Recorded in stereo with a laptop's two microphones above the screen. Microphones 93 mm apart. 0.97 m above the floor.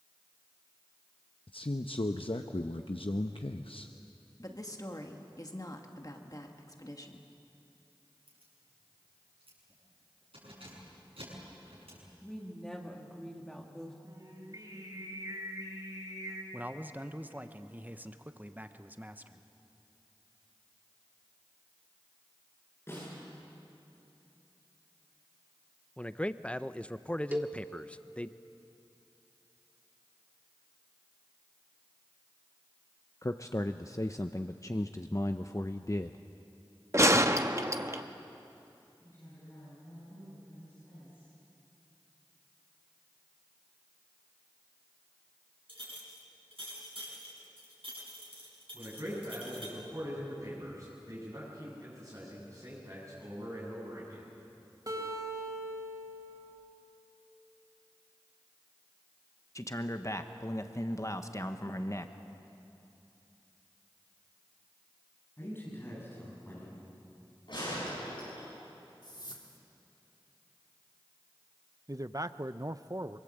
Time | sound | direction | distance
1.5 | a man speaking | 75° left (ahead or behind) | 0.6 m
4.4 | a woman speaking | 40° left (ahead or behind) | 1.3 m
8.3 | keys jangling | 85° right | 6.5 m
12.2 | a woman speaking | 5° left (ahead or behind) | 1.9 m
14.0 | singing | 45° right (ahead or behind) | 4 m
16.5 | a man speaking | 15° right (ahead or behind) | 0.9 m
22.9 | a snare drum | 25° left (ahead or behind) | 10 m
26.0 | a man speaking | 15° left (ahead or behind) | 0.6 m
27.3 | a cowbell | 20° right (ahead or behind) | 1.0 m
33.2 | a man speaking | 35° left (ahead or behind) | 0.6 m
36.9 | a gunshot | 30° right (ahead or behind) | 1.0 m
39.0 | a woman speaking | 30° left (ahead or behind) | 8.5 m
45.7 | a clink | 70° right (ahead or behind) | 6 m
48.7 | a man speaking | 40° right (ahead or behind) | 9 m
54.9 | a guitar | 40° right (ahead or behind) | 4 m
59.5 | a man speaking | 35° left (ahead or behind) | 1.1 m
65.4 | a man speaking | 25° left (ahead or behind) | 8 m
67.5 | a gunshot | 55° left (ahead or behind) | 9.5 m
69.0 | a whoosh | 55° left (ahead or behind) | 2.5 m
71.9 | a man speaking | 35° right (ahead or behind) | 0.5 m